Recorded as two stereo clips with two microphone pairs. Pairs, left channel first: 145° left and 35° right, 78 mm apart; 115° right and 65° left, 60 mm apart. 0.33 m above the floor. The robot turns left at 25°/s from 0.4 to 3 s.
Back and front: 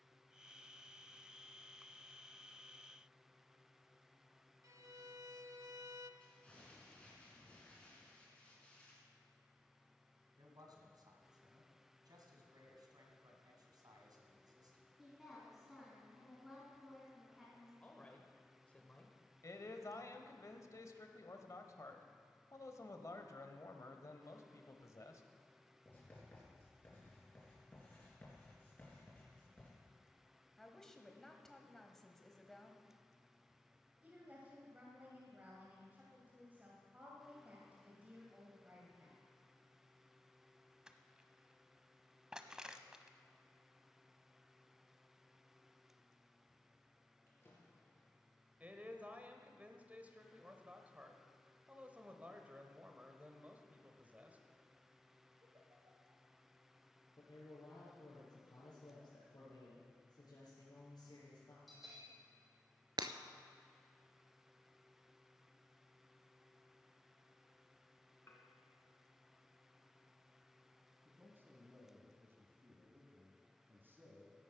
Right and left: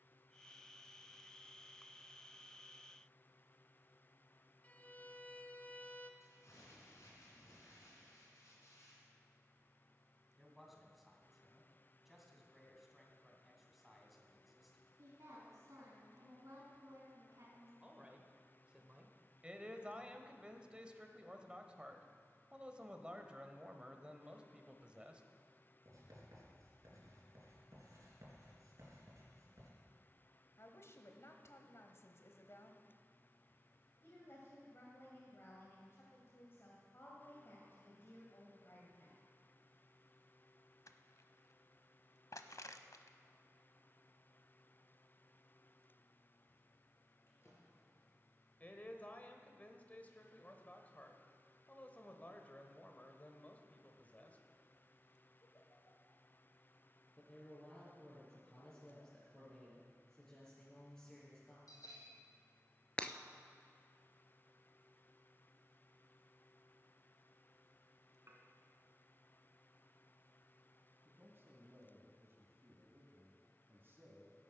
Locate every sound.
4.6 s a violin: 60° right, 0.7 m
6.2 s crumpling: 140° right, 4 m
10.4 s a man speaking: 25° right, 2.5 m
15.0 s a woman speaking: 55° left, 3.5 m
17.8 s a woman speaking: 100° left, 1.4 m
19.4 s a man speaking: 130° left, 1.2 m
25.9 s writing: 80° left, 4 m
30.6 s a woman speaking: 130° right, 1.4 m
34.0 s a woman speaking: 90° right, 2 m
40.9 s crushing: 110° right, 0.7 m
47.3 s a drawer: 160° right, 4 m
48.6 s a man speaking: 85° right, 1.3 m
55.4 s a giggle: 70° right, 3.5 m
57.2 s a man speaking: 165° left, 6 m
61.7 s a bell: 120° right, 3.5 m
63.0 s breaking glass: 45° right, 0.7 m
68.3 s dishes clattering: 100° left, 2 m
71.0 s a man speaking: 25° left, 2 m